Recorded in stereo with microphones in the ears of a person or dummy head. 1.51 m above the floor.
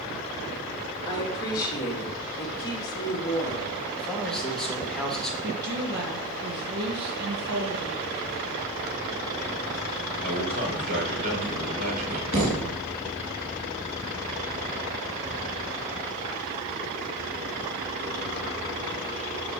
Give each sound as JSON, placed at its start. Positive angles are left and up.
{"t": 1.1, "sound": "a woman speaking", "side_deg": 25, "distance_m": 2.5}
{"t": 4.0, "sound": "a man speaking", "side_deg": 5, "distance_m": 1.5}
{"t": 5.4, "sound": "a woman speaking", "side_deg": -55, "distance_m": 1.2}
{"t": 10.2, "sound": "a man speaking", "side_deg": -45, "distance_m": 4.0}
{"t": 12.3, "sound": "a thud", "side_deg": -30, "distance_m": 1.8}